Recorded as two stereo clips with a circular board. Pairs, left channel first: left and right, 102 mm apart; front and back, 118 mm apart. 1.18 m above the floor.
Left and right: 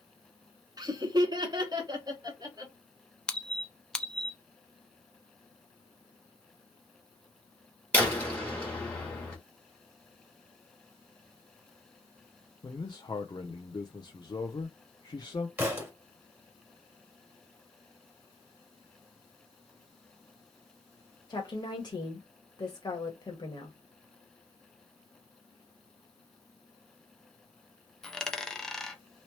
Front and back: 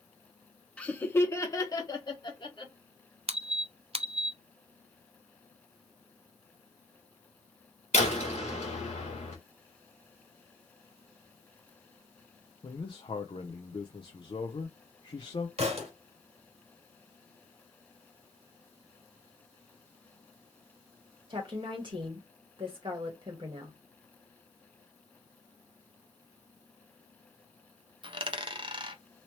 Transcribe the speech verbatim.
When this heart-rending business was over, she sunk. Chapter nineteen, The Scarlet Pimpernel.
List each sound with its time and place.
0.8 s laughter: 75° right, 0.8 m; by 2.7 s 40° right, 1.5 m
3.3 s a squeak: 170° left, 0.5 m
7.9 s a door slam: 15° left, 1.6 m
12.6 s a man speaking: 40° left, 0.5 m
15.6 s a thud: 155° right, 1.6 m
21.3 s a woman speaking: 135° left, 1.1 m
28.0 s a dropped coin: 170° left, 0.6 m